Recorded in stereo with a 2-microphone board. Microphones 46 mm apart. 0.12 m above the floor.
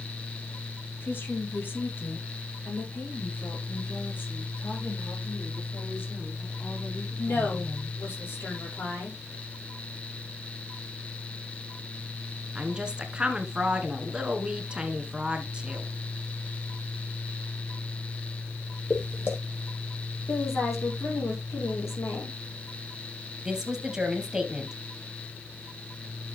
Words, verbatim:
Tristram perceived it, and the pain he felt from jealousy taught him how he, before Isolde, had already become No, him. was the stern reply. I'm just a common frog and a little wee tiny frog, too. Billy's eyes were brimming with pity and dismay. This was the German statement.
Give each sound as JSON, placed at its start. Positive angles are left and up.
{"t": 1.0, "sound": "a woman speaking", "side_deg": 50, "distance_m": 3.0}
{"t": 7.2, "sound": "a woman speaking", "side_deg": 55, "distance_m": 5.0}
{"t": 12.6, "sound": "a woman speaking", "side_deg": -20, "distance_m": 1.5}
{"t": 18.9, "sound": "footsteps", "side_deg": 55, "distance_m": 3.0}
{"t": 20.3, "sound": "a woman speaking", "side_deg": 75, "distance_m": 5.5}
{"t": 23.4, "sound": "a woman speaking", "side_deg": -10, "distance_m": 2.5}